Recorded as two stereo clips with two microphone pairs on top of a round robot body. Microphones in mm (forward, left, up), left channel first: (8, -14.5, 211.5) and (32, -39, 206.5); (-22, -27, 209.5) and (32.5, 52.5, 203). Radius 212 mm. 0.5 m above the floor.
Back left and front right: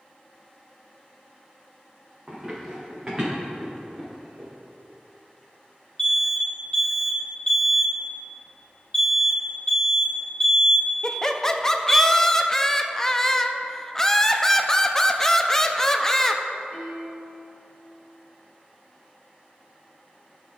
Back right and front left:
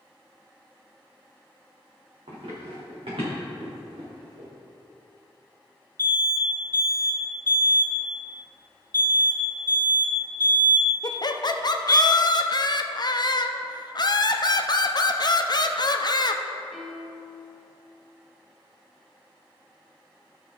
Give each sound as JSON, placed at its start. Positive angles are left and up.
{"t": 2.3, "sound": "running footsteps", "azimuth_deg": 35, "distance_m": 3.0}
{"t": 6.0, "sound": "an alarm", "azimuth_deg": 55, "distance_m": 2.5}
{"t": 11.0, "sound": "laughter", "azimuth_deg": -140, "distance_m": 1.0}
{"t": 16.7, "sound": "a piano", "azimuth_deg": 145, "distance_m": 2.0}